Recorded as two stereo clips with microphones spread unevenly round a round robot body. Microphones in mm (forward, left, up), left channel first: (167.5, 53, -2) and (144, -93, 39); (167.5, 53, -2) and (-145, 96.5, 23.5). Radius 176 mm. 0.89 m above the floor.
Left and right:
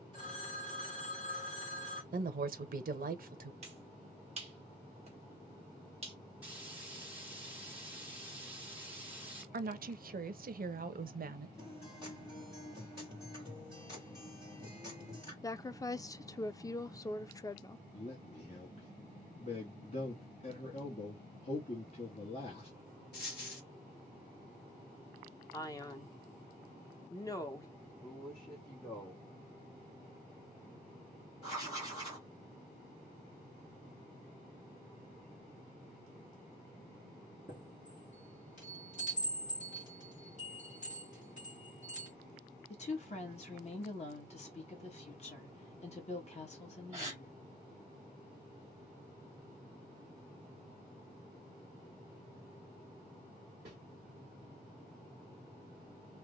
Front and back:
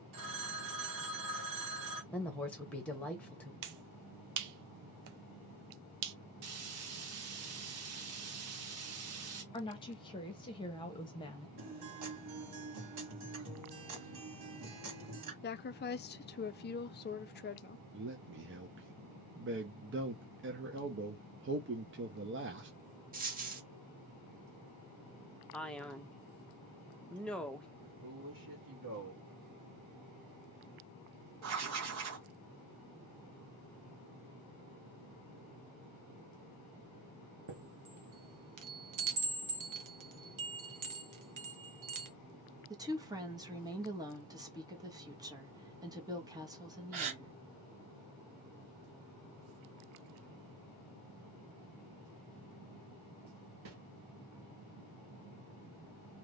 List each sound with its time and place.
0.1 s a phone ringing: 150° left, 1.4 m
2.1 s a woman speaking: 90° right, 0.7 m
3.6 s a finger snap: 165° right, 0.5 m
6.4 s frying: 165° left, 1.1 m
9.5 s a woman speaking: 75° right, 0.7 m
11.6 s a guitar: 150° left, 2 m
15.4 s a woman speaking: 35° left, 0.5 m
17.9 s a man speaking: 120° left, 0.8 m
23.1 s a dropped coin: 110° left, 1.7 m
25.5 s a man speaking: 70° left, 0.8 m
27.8 s a man speaking: 135° left, 1.6 m
31.4 s writing: 135° left, 1.4 m
37.5 s a chime: 140° left, 1.0 m
42.7 s a woman speaking: 90° left, 1.2 m
46.9 s a gasp: 175° left, 2 m
53.6 s a whoosh: 150° right, 1.0 m